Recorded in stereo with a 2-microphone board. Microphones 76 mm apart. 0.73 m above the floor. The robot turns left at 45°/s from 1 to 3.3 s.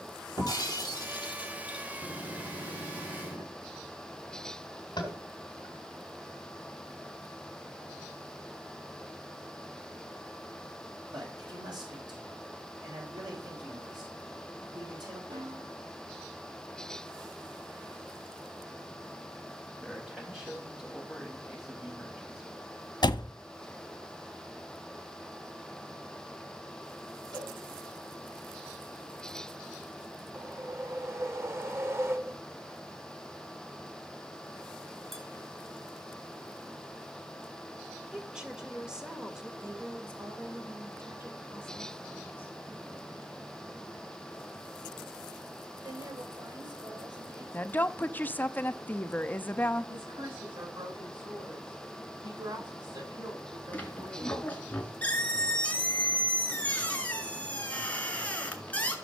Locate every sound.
0.4 s breaking glass: 125° left, 3.5 m; by 1.9 s 90° left, 3.5 m
2.0 s a gunshot: 55° right, 8.5 m; by 3.5 s 110° right, 8.5 m
5.0 s tapping: 60° left (ahead or behind), 2.5 m
11.1 s a man speaking: 65° right (ahead or behind), 4 m
15.3 s a snare drum: 70° right (ahead or behind), 10 m
19.8 s a man speaking: 5° right (ahead or behind), 5 m
23.0 s a door slam: 65° left (ahead or behind), 0.7 m
27.3 s a cowbell: 60° right (ahead or behind), 5.5 m
30.3 s a whoosh: 30° right (ahead or behind), 0.6 m
35.1 s dishes clattering: centre (ahead or behind), 3.5 m
38.1 s a woman speaking: 10° right (ahead or behind), 2 m
39.6 s a woman speaking: 30° right (ahead or behind), 3.5 m
45.8 s a woman speaking: 65° right (ahead or behind), 3.5 m
47.5 s a woman speaking: 20° left (ahead or behind), 0.6 m
49.9 s a woman speaking: 80° right, 7.5 m
53.7 s a squeak: 20° left (ahead or behind), 1.9 m